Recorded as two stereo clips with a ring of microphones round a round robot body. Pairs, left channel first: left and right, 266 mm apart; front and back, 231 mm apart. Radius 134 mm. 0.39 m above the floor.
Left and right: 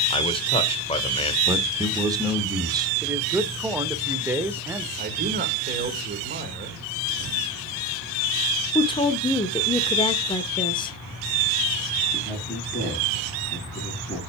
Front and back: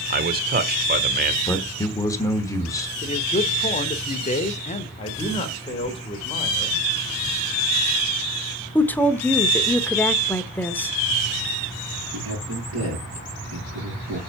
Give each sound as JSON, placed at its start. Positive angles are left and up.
{"t": 0.1, "sound": "a man speaking", "azimuth_deg": 150, "distance_m": 1.2}
{"t": 1.5, "sound": "a man speaking", "azimuth_deg": -45, "distance_m": 1.3}
{"t": 3.0, "sound": "a man speaking", "azimuth_deg": -15, "distance_m": 0.8}
{"t": 5.0, "sound": "a man speaking", "azimuth_deg": -55, "distance_m": 1.7}
{"t": 8.8, "sound": "a woman speaking", "azimuth_deg": 65, "distance_m": 0.7}
{"t": 12.1, "sound": "a man speaking", "azimuth_deg": 160, "distance_m": 5.0}